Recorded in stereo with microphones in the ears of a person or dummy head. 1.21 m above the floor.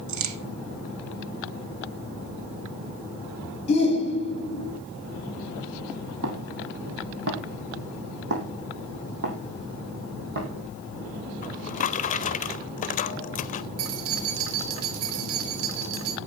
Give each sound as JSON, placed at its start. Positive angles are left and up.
{"t": 0.1, "sound": "a crack", "side_deg": -75, "distance_m": 1.8}
{"t": 3.7, "sound": "a shout", "side_deg": 30, "distance_m": 1.9}
{"t": 5.9, "sound": "footsteps", "side_deg": -55, "distance_m": 2.0}
{"t": 11.4, "sound": "a drawer", "side_deg": 40, "distance_m": 0.6}
{"t": 13.8, "sound": "keys jangling", "side_deg": -70, "distance_m": 1.4}